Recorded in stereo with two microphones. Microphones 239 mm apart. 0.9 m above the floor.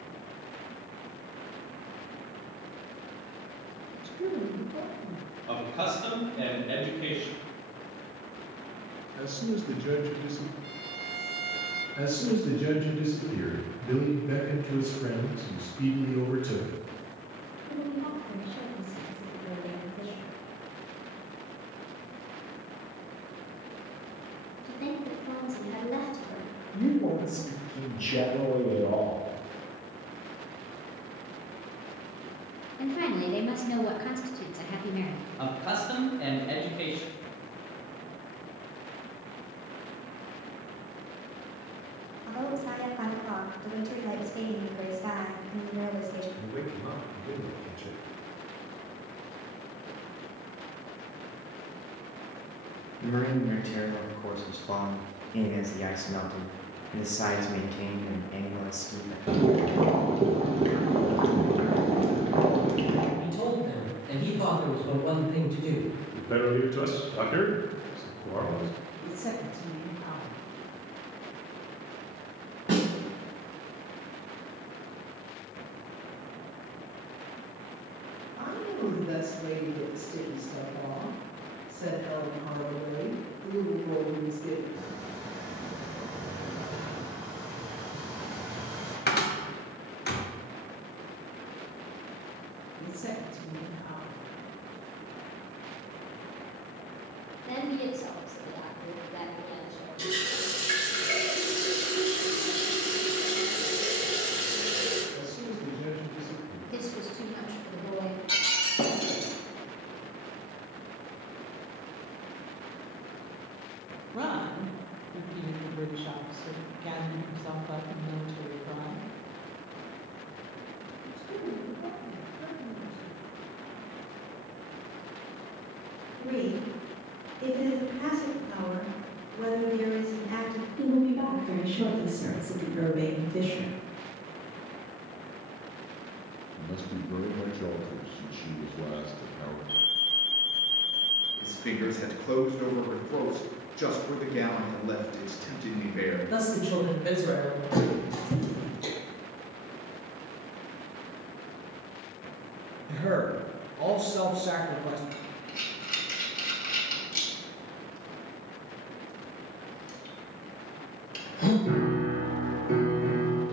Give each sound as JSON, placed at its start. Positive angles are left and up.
{"t": 3.9, "sound": "a man speaking", "side_deg": -10, "distance_m": 0.5}
{"t": 5.5, "sound": "a man speaking", "side_deg": -30, "distance_m": 1.4}
{"t": 9.2, "sound": "a man speaking", "side_deg": -65, "distance_m": 0.6}
{"t": 10.6, "sound": "a violin", "side_deg": -50, "distance_m": 0.6}
{"t": 12.0, "sound": "a man speaking", "side_deg": 10, "distance_m": 1.3}
{"t": 17.7, "sound": "a woman speaking", "side_deg": -60, "distance_m": 1.3}
{"t": 24.6, "sound": "a woman speaking", "side_deg": 45, "distance_m": 0.9}
{"t": 26.7, "sound": "a man speaking", "side_deg": 35, "distance_m": 1.0}
{"t": 32.8, "sound": "a woman speaking", "side_deg": 40, "distance_m": 0.6}
{"t": 35.4, "sound": "a man speaking", "side_deg": -10, "distance_m": 1.3}
{"t": 42.3, "sound": "a woman speaking", "side_deg": -15, "distance_m": 0.9}
{"t": 46.4, "sound": "a man speaking", "side_deg": -70, "distance_m": 1.0}
{"t": 53.0, "sound": "a man speaking", "side_deg": 30, "distance_m": 0.6}
{"t": 59.3, "sound": "boiling", "side_deg": -25, "distance_m": 0.6}
{"t": 63.2, "sound": "a man speaking", "side_deg": 40, "distance_m": 1.6}
{"t": 66.1, "sound": "a man speaking", "side_deg": 15, "distance_m": 0.7}
{"t": 69.0, "sound": "a man speaking", "side_deg": 10, "distance_m": 1.2}
{"t": 72.7, "sound": "a snare drum", "side_deg": -50, "distance_m": 1.4}
{"t": 78.4, "sound": "a woman speaking", "side_deg": -40, "distance_m": 1.9}
{"t": 84.7, "sound": "a squeak", "side_deg": -5, "distance_m": 1.8}
{"t": 89.1, "sound": "a cupboard door", "side_deg": 45, "distance_m": 0.6}
{"t": 92.8, "sound": "a man speaking", "side_deg": 40, "distance_m": 0.9}
{"t": 97.5, "sound": "a woman speaking", "side_deg": 30, "distance_m": 1.0}
{"t": 100.0, "sound": "a running tap", "side_deg": 20, "distance_m": 2.0}
{"t": 105.1, "sound": "a man speaking", "side_deg": -35, "distance_m": 1.6}
{"t": 106.7, "sound": "a woman speaking", "side_deg": 35, "distance_m": 0.9}
{"t": 108.3, "sound": "breaking glass", "side_deg": 25, "distance_m": 1.1}
{"t": 114.1, "sound": "a woman speaking", "side_deg": -25, "distance_m": 0.7}
{"t": 121.0, "sound": "a man speaking", "side_deg": 40, "distance_m": 1.4}
{"t": 126.2, "sound": "a woman speaking", "side_deg": -45, "distance_m": 1.5}
{"t": 130.8, "sound": "a woman speaking", "side_deg": -40, "distance_m": 2.0}
{"t": 136.6, "sound": "a man speaking", "side_deg": 25, "distance_m": 0.5}
{"t": 139.7, "sound": "an alarm", "side_deg": 40, "distance_m": 0.6}
{"t": 141.4, "sound": "a man speaking", "side_deg": 55, "distance_m": 0.8}
{"t": 146.3, "sound": "a woman speaking", "side_deg": 45, "distance_m": 1.0}
{"t": 147.7, "sound": "a thud", "side_deg": 15, "distance_m": 0.9}
{"t": 152.9, "sound": "a man speaking", "side_deg": -50, "distance_m": 0.5}
{"t": 155.1, "sound": "breathing", "side_deg": 40, "distance_m": 0.7}
{"t": 161.7, "sound": "a piano", "side_deg": -35, "distance_m": 1.2}